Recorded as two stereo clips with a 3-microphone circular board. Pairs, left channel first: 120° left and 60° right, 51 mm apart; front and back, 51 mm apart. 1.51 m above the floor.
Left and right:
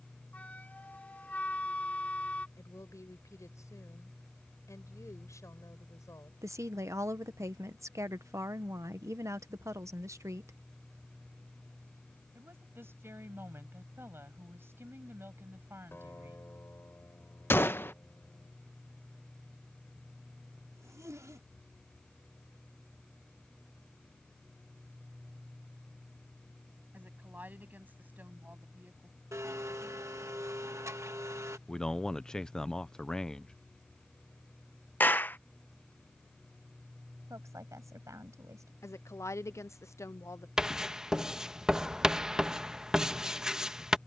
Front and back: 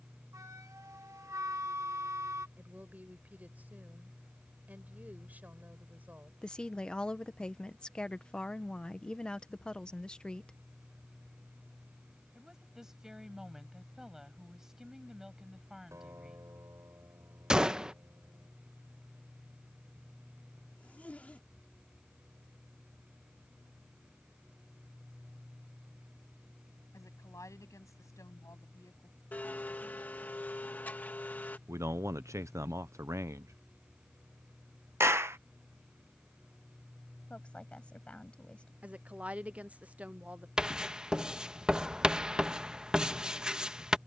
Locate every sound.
0.3 s a flute: straight behind
2.6 s a woman speaking: 125° left
6.4 s a woman speaking: 70° right
12.3 s a woman speaking: 100° right
15.9 s a guitar: 160° left
17.5 s a gunshot: 110° left
20.7 s a zipper: 60° right
26.9 s a woman speaking: 5° right
29.3 s a blender: 55° right
31.7 s a man speaking: 165° right
35.0 s a clap: 165° left
37.3 s a woman speaking: 65° right
38.8 s a woman speaking: 120° left
40.6 s writing: 120° right